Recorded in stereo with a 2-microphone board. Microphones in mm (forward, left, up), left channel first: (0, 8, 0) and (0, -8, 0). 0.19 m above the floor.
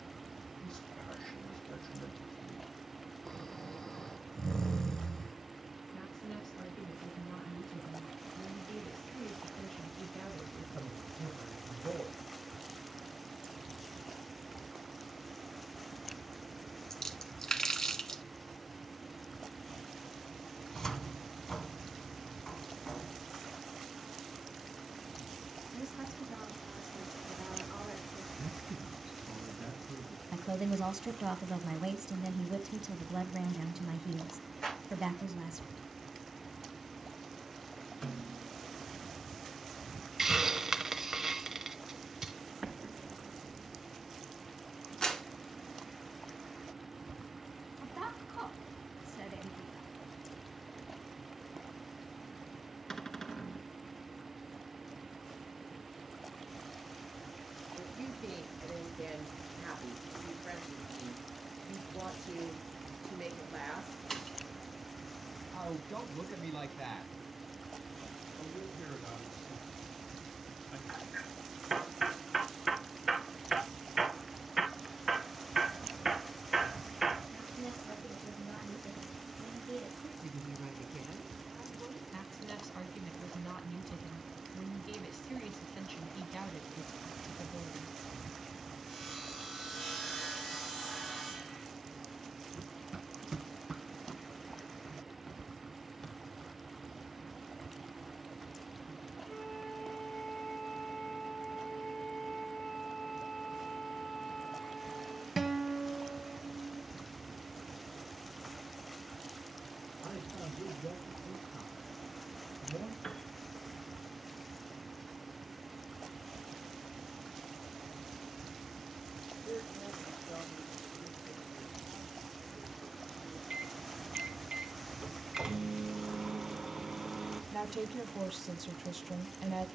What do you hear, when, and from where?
0.6 s a man speaking: 30° left (ahead or behind), 7.5 m
3.2 s snoring: 40° left (ahead or behind), 1.2 m
5.9 s a woman speaking: 5° left (ahead or behind), 4.5 m
10.7 s a man speaking: centre (ahead or behind), 6.5 m
16.9 s a splash: 35° left (ahead or behind), 0.7 m
20.6 s a cupboard door: 30° left (ahead or behind), 1.0 m
25.6 s a woman speaking: 45° right (ahead or behind), 1.5 m
28.4 s a man speaking: 40° right (ahead or behind), 1.8 m
30.3 s a woman speaking: 30° right (ahead or behind), 1.1 m
34.6 s a clap: 35° left (ahead or behind), 7 m
38.0 s a snare drum: 45° left (ahead or behind), 1.2 m
40.2 s a hiss: 30° right (ahead or behind), 0.9 m
42.6 s an explosion: 15° right (ahead or behind), 1.4 m
45.0 s a clap: 55° left (ahead or behind), 1.7 m
47.8 s a woman speaking: 10° right (ahead or behind), 1.1 m
52.9 s a cupboard door: 40° left (ahead or behind), 0.7 m
57.8 s a woman speaking: 25° right (ahead or behind), 2.5 m
64.1 s a pop: 30° left (ahead or behind), 1.8 m
65.5 s a man speaking: 20° left (ahead or behind), 1.1 m
68.4 s a man speaking: centre (ahead or behind), 3 m
70.9 s hammering: 15° right (ahead or behind), 1.9 m
77.3 s a woman speaking: 20° left (ahead or behind), 3.5 m
80.2 s a woman speaking: 45° right (ahead or behind), 1.6 m
82.1 s a woman speaking: 5° left (ahead or behind), 1.2 m
88.9 s sawing: 25° left (ahead or behind), 3.5 m
92.5 s running footsteps: 60° right (ahead or behind), 0.9 m; by 99.0 s 30° left (ahead or behind), 3.5 m
99.3 s a flute: 45° left (ahead or behind), 3.5 m
105.4 s a guitar: 5° right (ahead or behind), 0.7 m
110.0 s a man speaking: 25° left (ahead or behind), 5.5 m
113.0 s a piano: 50° left (ahead or behind), 0.8 m
119.4 s a man speaking: 40° left (ahead or behind), 6 m
123.5 s a microwave: 40° right (ahead or behind), 1.0 m
127.5 s a woman speaking: centre (ahead or behind), 1.0 m